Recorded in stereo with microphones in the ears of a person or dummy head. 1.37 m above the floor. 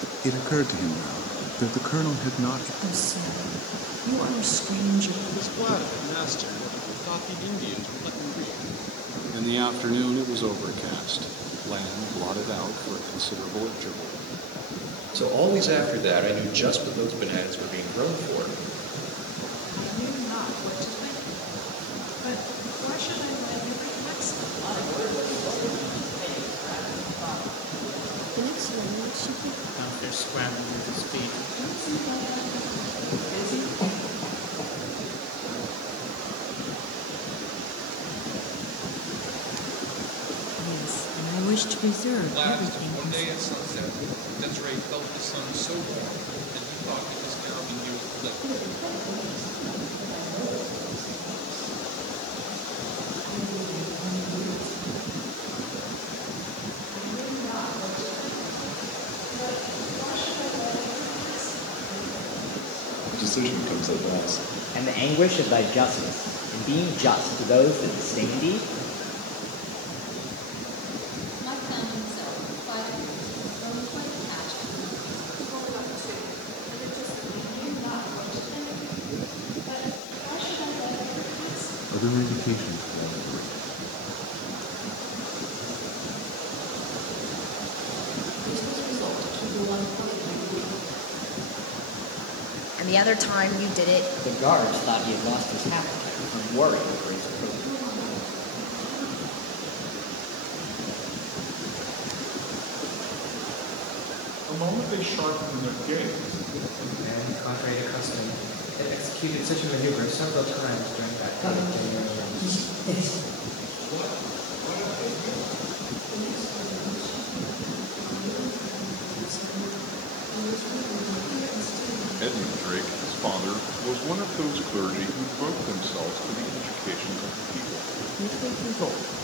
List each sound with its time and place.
0.2 s a man speaking: 15° left (ahead or behind), 0.5 m
2.8 s a woman speaking: 80° right, 0.9 m
5.2 s a man speaking: 45° left (ahead or behind), 0.7 m
9.3 s a man speaking: 25° right (ahead or behind), 0.8 m
15.2 s a man speaking: 55° right (ahead or behind), 1.5 m
19.8 s a woman speaking: 80° left, 1.8 m
24.6 s a man speaking: 10° left (ahead or behind), 5 m
28.4 s a woman speaking: 80° right, 0.7 m
29.8 s a man speaking: 70° left (ahead or behind), 1.3 m
31.6 s a woman speaking: 55° left (ahead or behind), 2.5 m
33.8 s a cough: 25° left (ahead or behind), 1.7 m
40.6 s a woman speaking: 70° left (ahead or behind), 0.8 m
42.2 s a man speaking: 50° right (ahead or behind), 1.5 m
48.4 s a woman speaking: 45° right (ahead or behind), 2.5 m
53.2 s a woman speaking: 70° right (ahead or behind), 5.5 m
56.9 s a woman speaking: 20° left (ahead or behind), 5.5 m
63.1 s a man speaking: 50° left (ahead or behind), 1.6 m
64.7 s a man speaking: 50° left (ahead or behind), 0.7 m
71.4 s a woman speaking: 25° left (ahead or behind), 3 m
75.4 s a woman speaking: 15° right (ahead or behind), 3.5 m
77.3 s a woman speaking: 35° left (ahead or behind), 4.5 m
81.9 s a man speaking: 70° left (ahead or behind), 0.7 m
88.4 s a woman speaking: 65° right (ahead or behind), 5.5 m
92.8 s a woman speaking: 70° left (ahead or behind), 0.8 m
94.2 s a man speaking: 40° left (ahead or behind), 1.4 m
97.6 s a woman speaking: 60° right (ahead or behind), 3 m
104.5 s a man speaking: 35° right (ahead or behind), 1.7 m
107.0 s a man speaking: 75° left (ahead or behind), 1.4 m
111.4 s a man speaking: 15° left (ahead or behind), 3 m
113.8 s a man speaking: 65° left (ahead or behind), 4 m
116.1 s a woman speaking: 75° left (ahead or behind), 6.5 m
122.2 s a man speaking: 5° right (ahead or behind), 1.1 m
128.2 s a woman speaking: 15° left (ahead or behind), 0.8 m